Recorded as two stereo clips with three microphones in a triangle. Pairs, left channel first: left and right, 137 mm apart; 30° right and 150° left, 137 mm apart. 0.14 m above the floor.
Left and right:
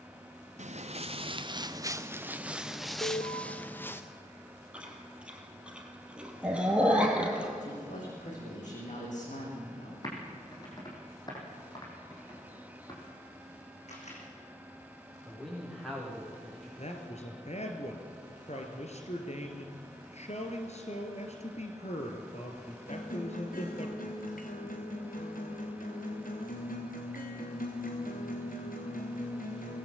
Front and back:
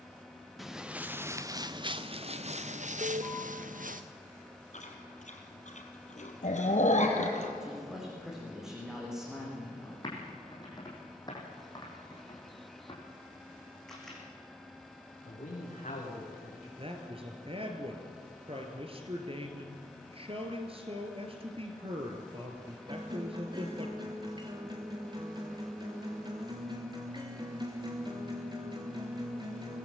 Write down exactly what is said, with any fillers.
A winning howl. That was a bad one, cried Mister Damon, shouting so as to be heard above the echoes of the thunder.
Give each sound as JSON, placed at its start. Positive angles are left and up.
{"t": 0.6, "sound": "footsteps", "azimuth_deg": -120, "distance_m": 1.4}
{"t": 3.0, "sound": "an alarm", "azimuth_deg": 130, "distance_m": 1.5}
{"t": 4.7, "sound": "chewing", "azimuth_deg": -10, "distance_m": 3.5}
{"t": 7.6, "sound": "a man speaking", "azimuth_deg": 65, "distance_m": 9.5}
{"t": 10.0, "sound": "typing on a keyboard", "azimuth_deg": 30, "distance_m": 5.5}
{"t": 13.9, "sound": "a camera shutter", "azimuth_deg": 55, "distance_m": 6.0}
{"t": 15.2, "sound": "a man speaking", "azimuth_deg": 5, "distance_m": 7.0}
{"t": 16.8, "sound": "a man speaking", "azimuth_deg": 110, "distance_m": 3.0}
{"t": 22.9, "sound": "a guitar", "azimuth_deg": 95, "distance_m": 3.0}